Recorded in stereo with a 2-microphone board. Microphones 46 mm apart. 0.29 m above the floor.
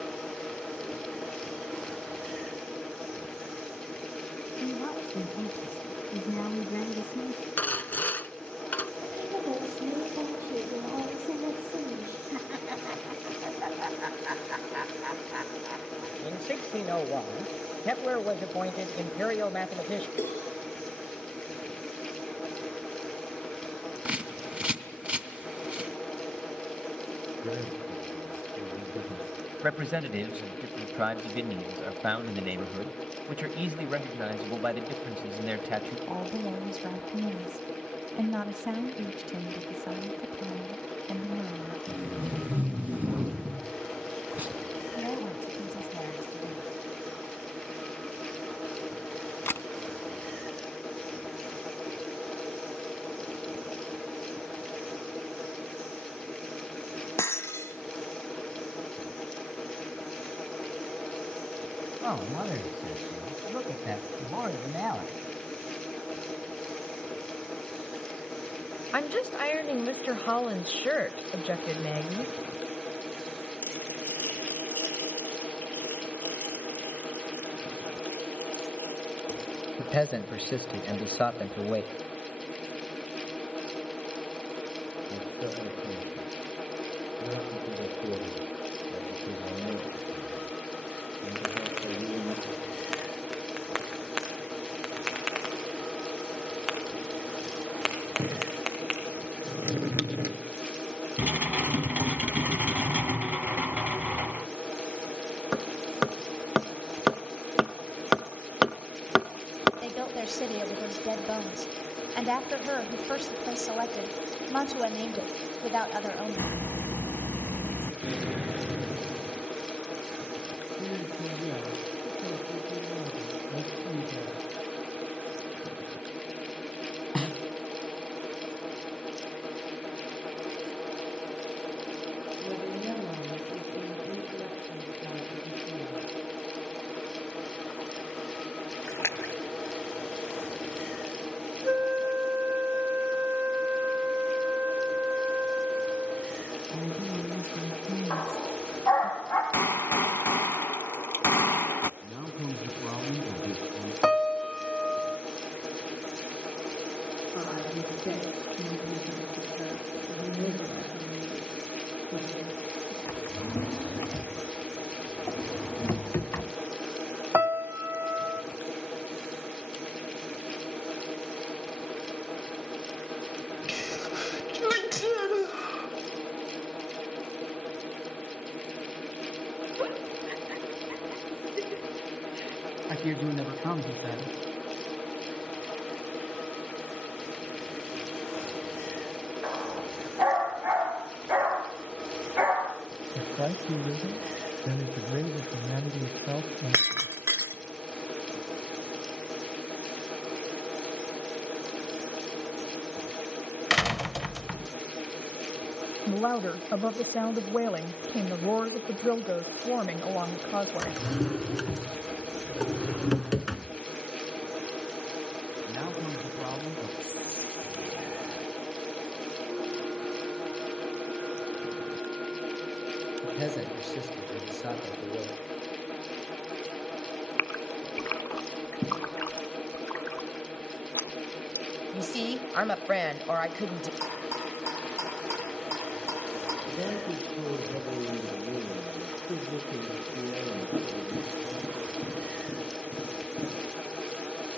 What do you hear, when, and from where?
4.6 s a woman speaking: 50° left (ahead or behind), 2 m
7.6 s sawing: 45° left (ahead or behind), 1.0 m
9.0 s a woman speaking: 65° right (ahead or behind), 8 m
12.3 s laughter: 30° right (ahead or behind), 2.5 m
16.2 s a man speaking: 25° left (ahead or behind), 1.2 m
20.2 s a cowbell: 70° left (ahead or behind), 8 m
24.1 s a bird: 30° right (ahead or behind), 2 m
27.4 s a man speaking: 65° right (ahead or behind), 5 m
29.6 s a man speaking: 30° right (ahead or behind), 1.2 m
36.1 s a woman speaking: 15° right (ahead or behind), 1.3 m
41.9 s tape being pulled: 40° right (ahead or behind), 2.5 m
44.9 s a woman speaking: 60° left (ahead or behind), 2 m
49.5 s a camera shutter: 70° left (ahead or behind), 1.2 m
57.2 s breaking glass: 85° left, 2 m
62.0 s a man speaking: 25° right (ahead or behind), 1.9 m
68.9 s a woman speaking: 30° left (ahead or behind), 0.9 m
73.6 s crumpling: 40° left (ahead or behind), 10 m
79.8 s a man speaking: 25° left (ahead or behind), 1.0 m
85.1 s a man speaking: 60° right (ahead or behind), 9 m
91.3 s tapping: 10° right (ahead or behind), 4.5 m
98.2 s dripping: 70° right (ahead or behind), 2.5 m
101.2 s dishes clattering: 40° right (ahead or behind), 1.4 m
105.5 s hammering: 15° right (ahead or behind), 1.1 m
109.8 s a woman speaking: centre (ahead or behind), 1.4 m
116.3 s a hiss: 60° left (ahead or behind), 1.2 m
118.0 s an explosion: 30° right (ahead or behind), 5 m
120.8 s a man speaking: 15° left (ahead or behind), 7 m
127.2 s a snare drum: 20° left (ahead or behind), 1.9 m
132.4 s a woman speaking: 45° right (ahead or behind), 7 m
138.9 s a splash: 80° left, 2.5 m
141.6 s a flute: 45° right (ahead or behind), 0.8 m
146.7 s a woman speaking: 60° right (ahead or behind), 4 m
148.1 s a dog barking: 45° left (ahead or behind), 8 m
149.5 s a gunshot: 60° left (ahead or behind), 0.6 m
152.0 s a man speaking: 50° right (ahead or behind), 2.5 m
154.0 s a piano: centre (ahead or behind), 1.3 m
157.3 s a woman speaking: 55° left (ahead or behind), 5 m
163.1 s a drawer: 65° left (ahead or behind), 0.7 m
167.3 s a piano: 65° right (ahead or behind), 0.9 m
173.7 s a sneeze: 15° right (ahead or behind), 1.1 m
179.8 s a giggle: 45° right (ahead or behind), 1.5 m
182.9 s a man speaking: 45° right (ahead or behind), 2.5 m
189.4 s a dog barking: 60° right (ahead or behind), 9 m
193.2 s a man speaking: 45° right (ahead or behind), 1.5 m
196.7 s breaking glass: 70° right (ahead or behind), 1.5 m
203.7 s a door slam: 10° left (ahead or behind), 0.7 m
206.1 s a woman speaking: 35° left (ahead or behind), 1.0 m
210.8 s a drawer: 10° left (ahead or behind), 0.9 m
215.7 s a man speaking: 50° right (ahead or behind), 2 m
217.0 s whispering: 50° right (ahead or behind), 2 m
219.4 s a flute: 15° right (ahead or behind), 2.5 m
223.2 s a man speaking: 5° left (ahead or behind), 6 m
227.4 s a gasp: 65° left (ahead or behind), 2 m
231.9 s a woman speaking: 10° right (ahead or behind), 1.0 m
234.0 s a rattle: 80° right, 6.5 m
236.7 s a man speaking: 30° left (ahead or behind), 6 m
240.7 s tapping: 60° right (ahead or behind), 9.5 m